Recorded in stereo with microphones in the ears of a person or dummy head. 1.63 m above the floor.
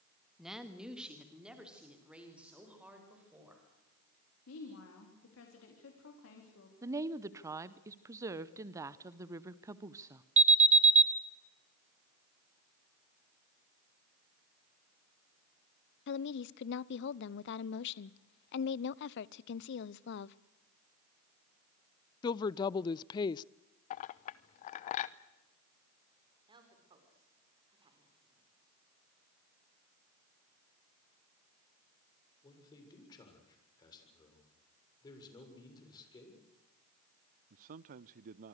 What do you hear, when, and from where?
0.4 s a woman speaking: 5° right (ahead or behind), 1.7 m; by 3.6 s 10° right (ahead or behind), 6.5 m
4.5 s a woman speaking: 80° left, 4 m
6.8 s a woman speaking: 20° right (ahead or behind), 0.7 m
10.4 s an alarm: 40° right (ahead or behind), 0.7 m
16.1 s a woman speaking: 65° left (ahead or behind), 0.8 m
22.2 s a woman speaking: 25° left (ahead or behind), 0.6 m
23.9 s a clink: 45° left (ahead or behind), 0.7 m
26.5 s a woman speaking: 30° right (ahead or behind), 5 m
32.4 s a man speaking: 25° left (ahead or behind), 7 m
37.5 s a man speaking: 45° right (ahead or behind), 0.6 m